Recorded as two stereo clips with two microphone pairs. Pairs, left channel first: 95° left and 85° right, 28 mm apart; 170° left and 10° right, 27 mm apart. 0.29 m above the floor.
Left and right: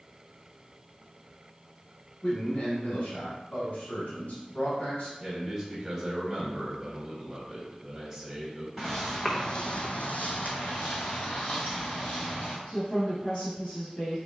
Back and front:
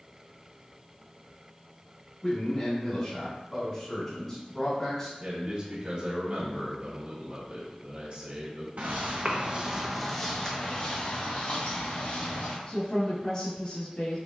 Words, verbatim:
Sweden and Millishat, Otto surgeons, brought back. And it is because I remember but a little of it that I say the. So from the precipice's base.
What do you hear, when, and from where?
2.2 s a man speaking: 110° left, 1.8 m
5.2 s a man speaking: 5° right, 1.3 m
8.8 s footsteps: 10° left, 1.2 m; by 12.6 s 135° left, 3 m
12.7 s a woman speaking: 125° left, 1.5 m